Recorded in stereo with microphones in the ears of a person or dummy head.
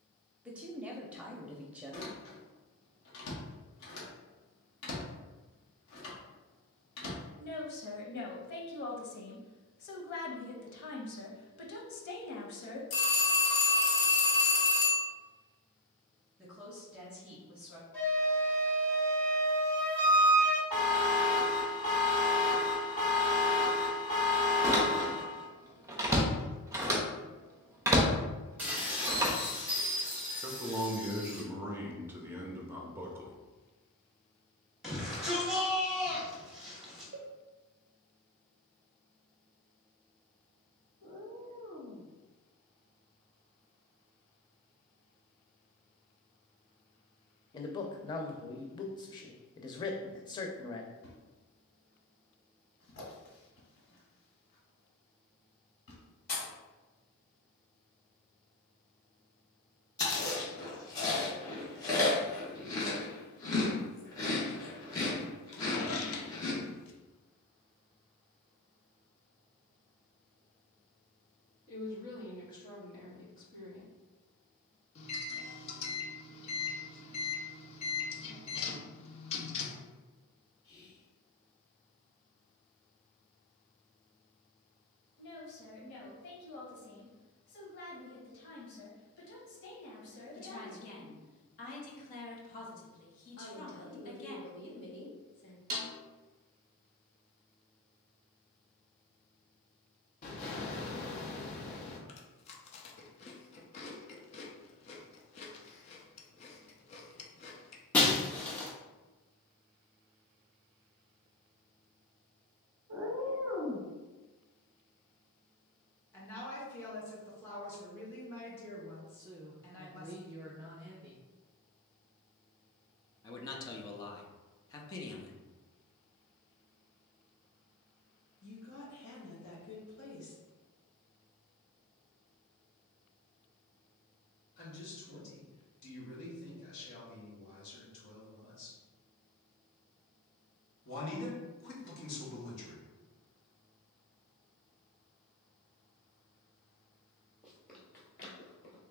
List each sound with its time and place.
0.5 s a woman speaking: 5° right (ahead or behind), 0.6 m
1.9 s a door slam: 60° left (ahead or behind), 1.3 m
7.4 s a woman speaking: 60° left (ahead or behind), 1.0 m
12.9 s a phone ringing: 80° left, 1.9 m
16.4 s a woman speaking: 10° right (ahead or behind), 1.6 m
17.9 s a flute: 10° left (ahead or behind), 0.9 m
20.7 s a buzzer: 30° left (ahead or behind), 1.0 m
24.6 s a door slam: 20° right (ahead or behind), 0.7 m
28.6 s dishes clattering: 10° right (ahead or behind), 1.1 m
30.4 s a man speaking: 10° right (ahead or behind), 0.7 m
34.8 s a shout: centre (ahead or behind), 1.6 m
37.1 s a cowbell: 50° right (ahead or behind), 0.6 m
41.0 s a cat meowing: 40° left (ahead or behind), 1.9 m
47.5 s a man speaking: 25° left (ahead or behind), 0.5 m
51.0 s a thud: 45° left (ahead or behind), 1.5 m
56.3 s a pop: 50° left (ahead or behind), 1.8 m
60.0 s chewing: 20° left (ahead or behind), 1.2 m
65.5 s a drawer: 70° left (ahead or behind), 0.7 m
71.7 s a woman speaking: 50° left (ahead or behind), 2.0 m
75.0 s a microwave: 35° left (ahead or behind), 0.7 m
80.6 s whispering: 20° left (ahead or behind), 1.6 m
85.2 s a woman speaking: 60° left (ahead or behind), 1.3 m
90.3 s a woman speaking: 45° left (ahead or behind), 1.3 m
93.4 s a woman speaking: 60° left (ahead or behind), 1.9 m
95.7 s a snare drum: 30° right (ahead or behind), 0.8 m
100.2 s an explosion: 35° left (ahead or behind), 0.9 m
102.1 s chewing: 35° left (ahead or behind), 0.7 m
107.9 s breaking glass: 5° left (ahead or behind), 0.7 m
112.9 s a cat meowing: 20° right (ahead or behind), 0.9 m
116.1 s a woman speaking: 10° left (ahead or behind), 1.2 m
119.2 s a man speaking: 20° right (ahead or behind), 0.5 m
123.2 s a man speaking: 20° left (ahead or behind), 0.6 m
128.4 s a woman speaking: 75° left (ahead or behind), 1.5 m
134.6 s a man speaking: 60° left (ahead or behind), 1.7 m
140.8 s a man speaking: 65° left (ahead or behind), 1.9 m
147.4 s running footsteps: 10° right (ahead or behind), 1.4 m; by 148.8 s 45° left (ahead or behind), 1.7 m